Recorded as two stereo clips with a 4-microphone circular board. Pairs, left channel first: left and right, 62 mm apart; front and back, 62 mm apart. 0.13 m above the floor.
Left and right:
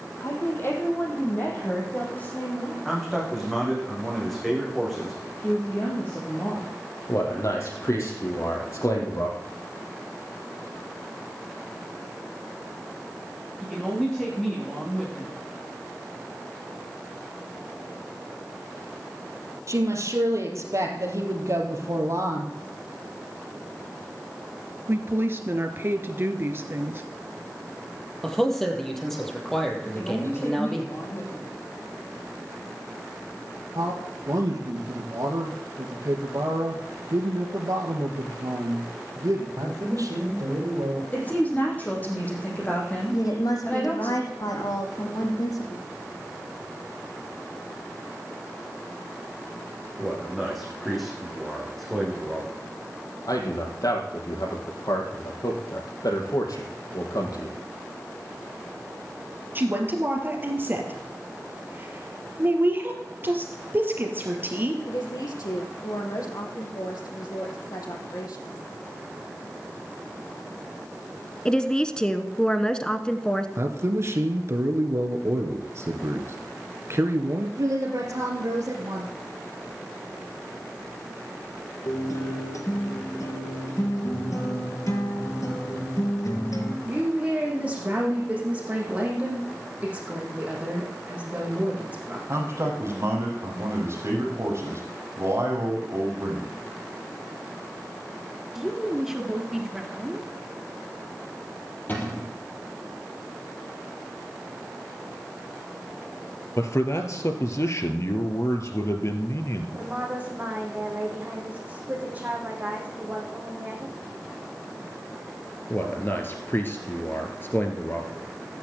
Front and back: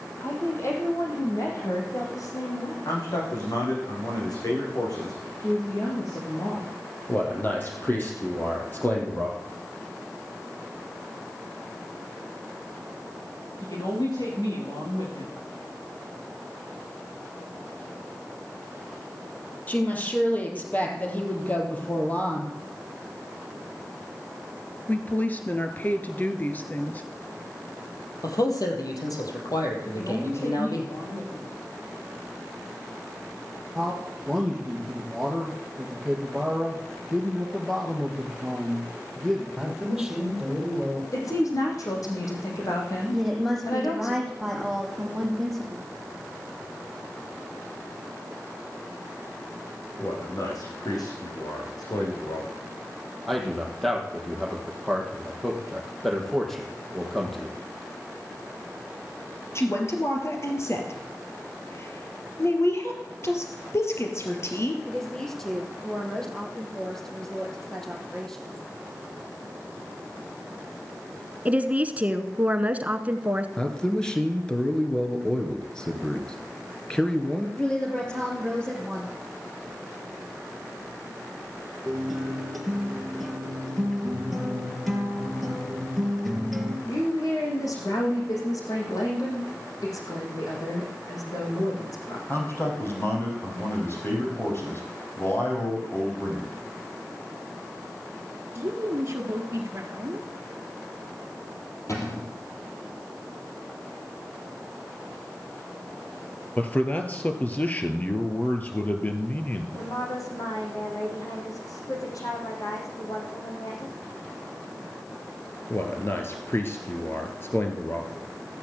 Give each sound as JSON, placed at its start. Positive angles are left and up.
{"t": 0.2, "sound": "a woman speaking", "azimuth_deg": 50, "distance_m": 5.5}
{"t": 2.9, "sound": "a man speaking", "azimuth_deg": 5, "distance_m": 8.5}
{"t": 5.4, "sound": "a woman speaking", "azimuth_deg": 35, "distance_m": 4.0}
{"t": 7.1, "sound": "a man speaking", "azimuth_deg": 60, "distance_m": 5.0}
{"t": 13.6, "sound": "a woman speaking", "azimuth_deg": 10, "distance_m": 10.0}
{"t": 19.7, "sound": "a woman speaking", "azimuth_deg": -60, "distance_m": 3.5}
{"t": 24.9, "sound": "a woman speaking", "azimuth_deg": -50, "distance_m": 1.9}
{"t": 28.2, "sound": "a man speaking", "azimuth_deg": 10, "distance_m": 3.5}
{"t": 29.9, "sound": "a woman speaking", "azimuth_deg": 45, "distance_m": 5.0}
{"t": 33.8, "sound": "a man speaking", "azimuth_deg": -85, "distance_m": 3.0}
{"t": 39.6, "sound": "a man speaking", "azimuth_deg": -95, "distance_m": 4.5}
{"t": 41.1, "sound": "a woman speaking", "azimuth_deg": 25, "distance_m": 5.5}
{"t": 43.1, "sound": "a woman speaking", "azimuth_deg": 90, "distance_m": 5.5}
{"t": 50.0, "sound": "a man speaking", "azimuth_deg": 0, "distance_m": 8.0}
{"t": 53.3, "sound": "a man speaking", "azimuth_deg": 85, "distance_m": 4.0}
{"t": 59.5, "sound": "a woman speaking", "azimuth_deg": -35, "distance_m": 3.5}
{"t": 64.8, "sound": "a woman speaking", "azimuth_deg": 80, "distance_m": 3.5}
{"t": 71.5, "sound": "a woman speaking", "azimuth_deg": 150, "distance_m": 1.1}
{"t": 73.6, "sound": "a man speaking", "azimuth_deg": -75, "distance_m": 2.0}
{"t": 77.6, "sound": "a woman speaking", "azimuth_deg": -70, "distance_m": 3.0}
{"t": 81.8, "sound": "a guitar", "azimuth_deg": 90, "distance_m": 3.0}
{"t": 86.8, "sound": "a woman speaking", "azimuth_deg": -20, "distance_m": 7.5}
{"t": 92.3, "sound": "a man speaking", "azimuth_deg": -50, "distance_m": 5.5}
{"t": 98.5, "sound": "a woman speaking", "azimuth_deg": -165, "distance_m": 1.9}
{"t": 101.9, "sound": "a cupboard door", "azimuth_deg": 35, "distance_m": 4.0}
{"t": 106.6, "sound": "a man speaking", "azimuth_deg": 60, "distance_m": 2.5}
{"t": 109.7, "sound": "a woman speaking", "azimuth_deg": -25, "distance_m": 5.5}
{"t": 115.7, "sound": "a man speaking", "azimuth_deg": 45, "distance_m": 2.0}